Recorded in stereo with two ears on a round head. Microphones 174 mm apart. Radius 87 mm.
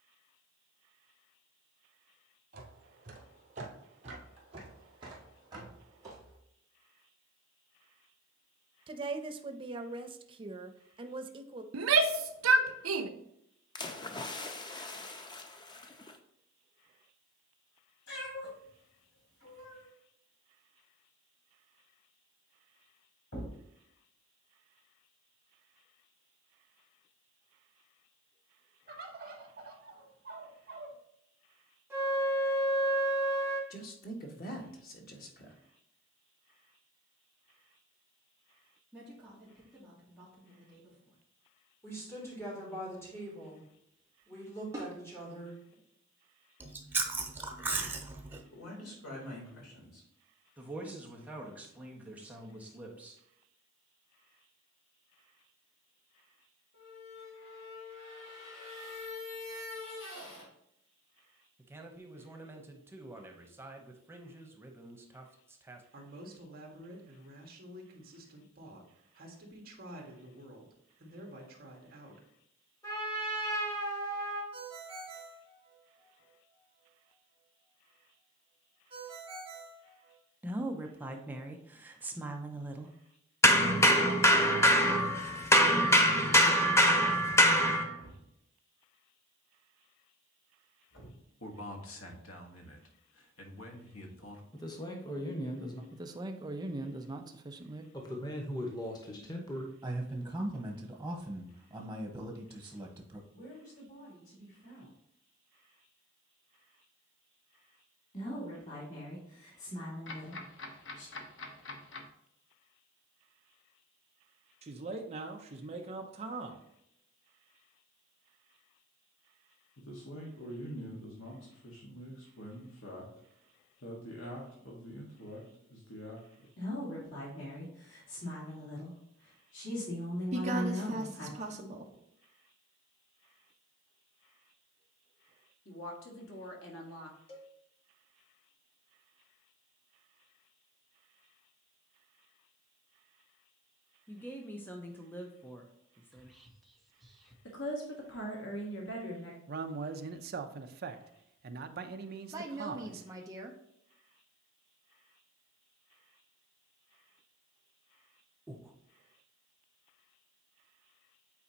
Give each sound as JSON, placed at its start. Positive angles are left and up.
{"t": 2.5, "sound": "footsteps", "side_deg": -50, "distance_m": 1.5}
{"t": 8.9, "sound": "a woman speaking", "side_deg": -25, "distance_m": 0.6}
{"t": 11.7, "sound": "a shout", "side_deg": -80, "distance_m": 0.6}
{"t": 13.8, "sound": "a splash", "side_deg": 25, "distance_m": 0.5}
{"t": 18.1, "sound": "a cat meowing", "side_deg": 85, "distance_m": 3.5}
{"t": 23.3, "sound": "a thud", "side_deg": 70, "distance_m": 3.0}
{"t": 28.9, "sound": "a bird", "side_deg": -50, "distance_m": 2.5}
{"t": 31.9, "sound": "a flute", "side_deg": -15, "distance_m": 1.7}
{"t": 33.7, "sound": "a man speaking", "side_deg": 50, "distance_m": 1.4}
{"t": 38.9, "sound": "a woman speaking", "side_deg": -5, "distance_m": 2.5}
{"t": 41.8, "sound": "a woman speaking", "side_deg": 15, "distance_m": 3.0}
{"t": 44.7, "sound": "a snare drum", "side_deg": -15, "distance_m": 2.5}
{"t": 46.6, "sound": "chewing", "side_deg": -10, "distance_m": 0.8}
{"t": 48.5, "sound": "a man speaking", "side_deg": 85, "distance_m": 3.0}
{"t": 50.6, "sound": "a man speaking", "side_deg": -10, "distance_m": 1.3}
{"t": 56.7, "sound": "a squeak", "side_deg": 65, "distance_m": 2.5}
{"t": 61.6, "sound": "a man speaking", "side_deg": -10, "distance_m": 0.8}
{"t": 65.9, "sound": "a man speaking", "side_deg": -50, "distance_m": 1.6}
{"t": 72.8, "sound": "a trumpet", "side_deg": 15, "distance_m": 2.5}
{"t": 74.5, "sound": "a ringtone", "side_deg": -30, "distance_m": 2.5}
{"t": 80.4, "sound": "a woman speaking", "side_deg": -10, "distance_m": 0.7}
{"t": 83.4, "sound": "hammering", "side_deg": 15, "distance_m": 0.7}
{"t": 87.9, "sound": "a thud", "side_deg": 80, "distance_m": 3.0}
{"t": 91.4, "sound": "a man speaking", "side_deg": 75, "distance_m": 1.4}
{"t": 94.5, "sound": "a man speaking", "side_deg": 20, "distance_m": 1.2}
{"t": 95.9, "sound": "a man speaking", "side_deg": -20, "distance_m": 0.6}
{"t": 97.9, "sound": "a man speaking", "side_deg": 20, "distance_m": 0.9}
{"t": 99.8, "sound": "a man speaking", "side_deg": -10, "distance_m": 0.9}
{"t": 103.3, "sound": "a woman speaking", "side_deg": 55, "distance_m": 3.0}
{"t": 108.1, "sound": "a woman speaking", "side_deg": 40, "distance_m": 2.0}
{"t": 110.1, "sound": "ticking", "side_deg": 65, "distance_m": 0.9}
{"t": 114.6, "sound": "a man speaking", "side_deg": -35, "distance_m": 0.6}
{"t": 119.8, "sound": "a man speaking", "side_deg": 75, "distance_m": 1.4}
{"t": 126.6, "sound": "a woman speaking", "side_deg": 70, "distance_m": 3.0}
{"t": 130.3, "sound": "a woman speaking", "side_deg": -35, "distance_m": 1.0}
{"t": 135.7, "sound": "a woman speaking", "side_deg": 70, "distance_m": 1.6}
{"t": 137.3, "sound": "a cowbell", "side_deg": 30, "distance_m": 1.2}
{"t": 144.1, "sound": "a woman speaking", "side_deg": 10, "distance_m": 0.6}
{"t": 146.1, "sound": "whispering", "side_deg": 0, "distance_m": 0.8}
{"t": 147.4, "sound": "a woman speaking", "side_deg": 65, "distance_m": 1.3}
{"t": 149.5, "sound": "a man speaking", "side_deg": -50, "distance_m": 0.6}
{"t": 152.3, "sound": "a woman speaking", "side_deg": -20, "distance_m": 0.6}
{"t": 158.5, "sound": "breathing", "side_deg": 0, "distance_m": 1.0}